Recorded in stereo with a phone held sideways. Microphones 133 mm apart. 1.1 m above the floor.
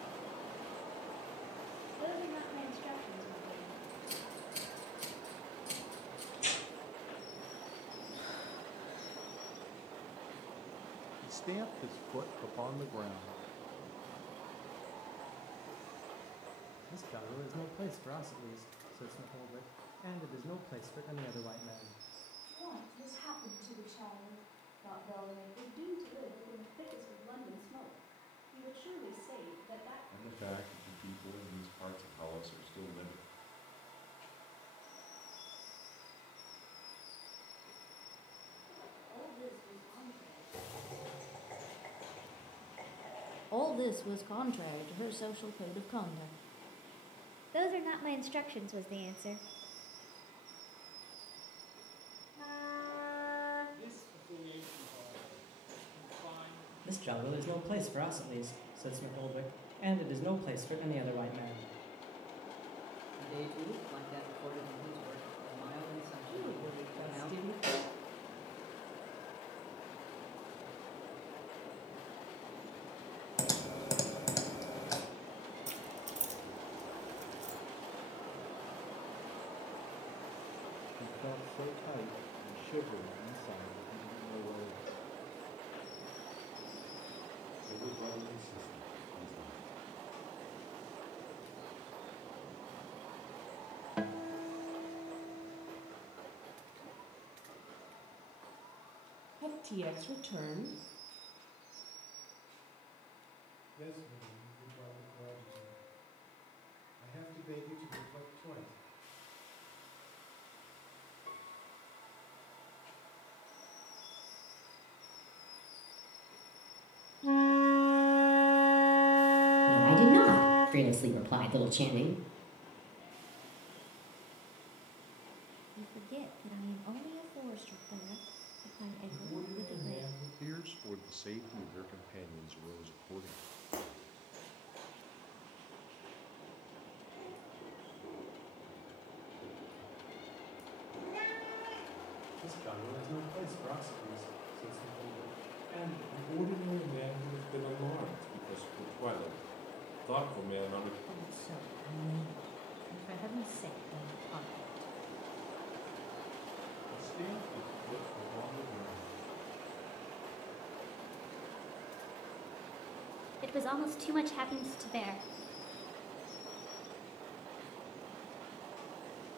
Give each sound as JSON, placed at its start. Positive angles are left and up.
{"t": 2.0, "sound": "a woman speaking", "side_deg": -75, "distance_m": 2.5}
{"t": 3.9, "sound": "scissors", "side_deg": -70, "distance_m": 4.0}
{"t": 6.3, "sound": "tearing paper", "side_deg": 60, "distance_m": 1.9}
{"t": 8.1, "sound": "breathing", "side_deg": 45, "distance_m": 3.5}
{"t": 11.2, "sound": "a man speaking", "side_deg": -25, "distance_m": 0.6}
{"t": 16.9, "sound": "a man speaking", "side_deg": 25, "distance_m": 0.7}
{"t": 22.5, "sound": "a woman speaking", "side_deg": 25, "distance_m": 7.0}
{"t": 25.6, "sound": "a woman speaking", "side_deg": -35, "distance_m": 3.0}
{"t": 30.1, "sound": "a man speaking", "side_deg": 45, "distance_m": 1.5}
{"t": 39.1, "sound": "a woman speaking", "side_deg": 10, "distance_m": 7.0}
{"t": 40.5, "sound": "laughter", "side_deg": 15, "distance_m": 3.5}
{"t": 43.5, "sound": "a woman speaking", "side_deg": 35, "distance_m": 0.9}
{"t": 47.5, "sound": "a woman speaking", "side_deg": -75, "distance_m": 0.8}
{"t": 52.4, "sound": "a flute", "side_deg": 20, "distance_m": 2.0}
{"t": 53.7, "sound": "a man speaking", "side_deg": -50, "distance_m": 2.0}
{"t": 56.9, "sound": "a man speaking", "side_deg": -75, "distance_m": 1.4}
{"t": 63.2, "sound": "a man speaking", "side_deg": -15, "distance_m": 2.0}
{"t": 66.3, "sound": "a woman speaking", "side_deg": -45, "distance_m": 1.5}
{"t": 67.6, "sound": "a snare drum", "side_deg": -70, "distance_m": 3.5}
{"t": 73.4, "sound": "typing on a keyboard", "side_deg": 25, "distance_m": 1.3}
{"t": 75.7, "sound": "keys jangling", "side_deg": -60, "distance_m": 0.8}
{"t": 81.0, "sound": "a man speaking", "side_deg": 60, "distance_m": 1.1}
{"t": 84.9, "sound": "a cowbell", "side_deg": 80, "distance_m": 1.2}
{"t": 87.7, "sound": "a man speaking", "side_deg": -75, "distance_m": 2.0}
{"t": 94.0, "sound": "a guitar", "side_deg": -5, "distance_m": 0.9}
{"t": 99.4, "sound": "a woman speaking", "side_deg": -55, "distance_m": 1.5}
{"t": 103.8, "sound": "a man speaking", "side_deg": 15, "distance_m": 5.0}
{"t": 107.9, "sound": "a clap", "side_deg": 25, "distance_m": 5.0}
{"t": 111.2, "sound": "a piano", "side_deg": 75, "distance_m": 1.6}
{"t": 117.2, "sound": "a flute", "side_deg": 65, "distance_m": 0.8}
{"t": 119.7, "sound": "a woman speaking", "side_deg": -80, "distance_m": 1.5}
{"t": 125.8, "sound": "a woman speaking", "side_deg": -60, "distance_m": 1.0}
{"t": 129.1, "sound": "a man speaking", "side_deg": -35, "distance_m": 4.0}
{"t": 130.4, "sound": "a man speaking", "side_deg": -5, "distance_m": 0.8}
{"t": 133.7, "sound": "breaking glass", "side_deg": 40, "distance_m": 3.0}
{"t": 137.2, "sound": "a cat meowing", "side_deg": 60, "distance_m": 3.0}
{"t": 142.4, "sound": "a man speaking", "side_deg": -20, "distance_m": 4.0}
{"t": 146.1, "sound": "a man speaking", "side_deg": 65, "distance_m": 1.8}
{"t": 151.1, "sound": "a woman speaking", "side_deg": 10, "distance_m": 1.2}
{"t": 156.9, "sound": "a man speaking", "side_deg": 20, "distance_m": 6.0}
{"t": 163.4, "sound": "a woman speaking", "side_deg": -5, "distance_m": 0.9}